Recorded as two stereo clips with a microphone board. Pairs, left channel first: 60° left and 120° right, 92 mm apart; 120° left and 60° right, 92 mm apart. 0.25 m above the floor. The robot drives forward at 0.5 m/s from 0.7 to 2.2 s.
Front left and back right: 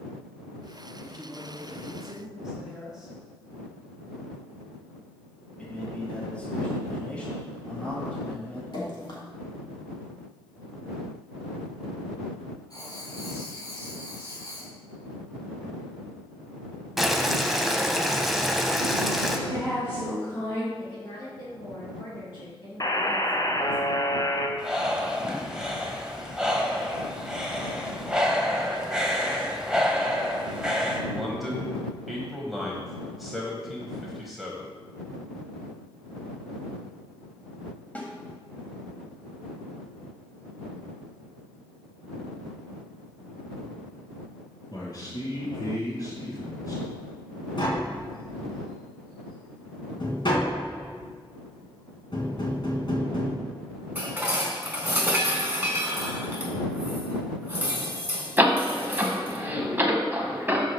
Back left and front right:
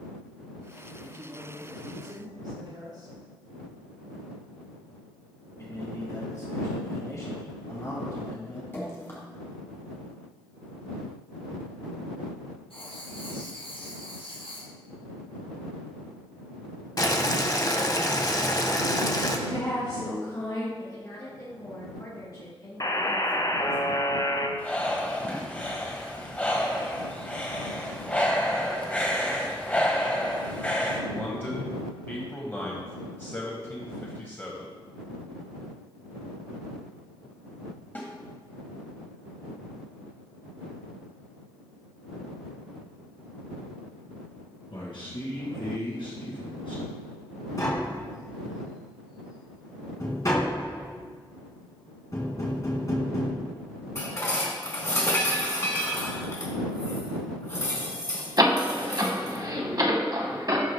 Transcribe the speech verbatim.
Which is going to make a reason, Mister Harris? It may be that it's information or knowledge and method. Perhaps some kind that cannot have been born or nurtured in the London, April ninth, seventeen fifty-seven. By C A Stevens.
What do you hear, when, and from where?
1.0 s a man speaking: 30° right, 3 m; by 3.1 s 35° right, 2.5 m
5.6 s a man speaking: 125° left, 1.7 m
8.7 s dripping: 65° left, 2 m
12.7 s writing: 110° left, 2 m
17.0 s boiling: 155° left, 0.6 m
19.5 s a woman speaking: 115° left, 2.5 m
20.8 s a woman speaking: 85° left, 3 m
22.8 s a buzzer: 90° left, 0.6 m
24.6 s breathing: 170° left, 1.0 m
31.1 s a man speaking: 150° left, 1.0 m
38.0 s a snare drum: 100° left, 1.6 m
44.7 s a man speaking: 105° left, 3 m
47.6 s tapping: 75° left, 2 m
54.0 s dishes clattering: 175° left, 1.8 m
58.4 s a door slam: 60° right, 1.0 m